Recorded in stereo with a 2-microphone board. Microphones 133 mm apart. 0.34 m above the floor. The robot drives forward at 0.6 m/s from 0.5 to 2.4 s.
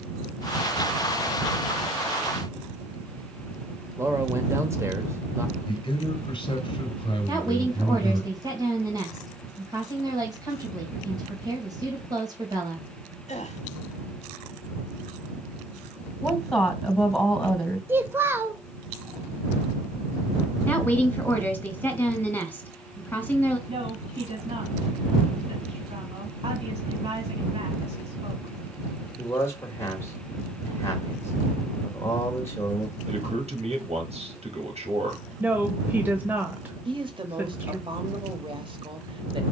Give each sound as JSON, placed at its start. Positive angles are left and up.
{"t": 4.0, "sound": "a man speaking", "side_deg": -20, "distance_m": 0.9}
{"t": 5.7, "sound": "a man speaking", "side_deg": 40, "distance_m": 1.8}
{"t": 7.2, "sound": "a woman speaking", "side_deg": -30, "distance_m": 2.0}
{"t": 13.3, "sound": "a gasp", "side_deg": 60, "distance_m": 1.2}
{"t": 16.2, "sound": "a woman speaking", "side_deg": 0, "distance_m": 2.0}
{"t": 17.9, "sound": "a child speaking", "side_deg": -20, "distance_m": 0.8}
{"t": 20.6, "sound": "a woman speaking", "side_deg": 10, "distance_m": 2.0}
{"t": 23.7, "sound": "a woman speaking", "side_deg": -50, "distance_m": 3.5}
{"t": 29.2, "sound": "a man speaking", "side_deg": 20, "distance_m": 1.3}
{"t": 33.1, "sound": "a man speaking", "side_deg": -55, "distance_m": 1.8}
{"t": 35.4, "sound": "a woman speaking", "side_deg": -15, "distance_m": 1.3}
{"t": 36.9, "sound": "a woman speaking", "side_deg": -40, "distance_m": 1.2}